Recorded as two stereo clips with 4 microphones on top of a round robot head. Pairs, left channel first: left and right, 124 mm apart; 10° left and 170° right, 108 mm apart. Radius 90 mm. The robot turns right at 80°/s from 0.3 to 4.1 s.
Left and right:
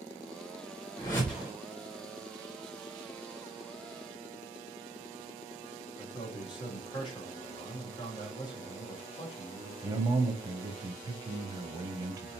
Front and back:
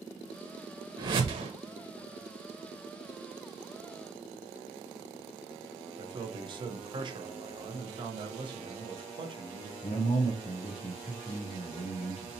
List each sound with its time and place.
1.0 s a whoosh: 150° left, 0.6 m; by 1.5 s 170° right, 0.6 m
6.0 s a man speaking: 145° left, 1.0 m
9.8 s a man speaking: 30° right, 0.5 m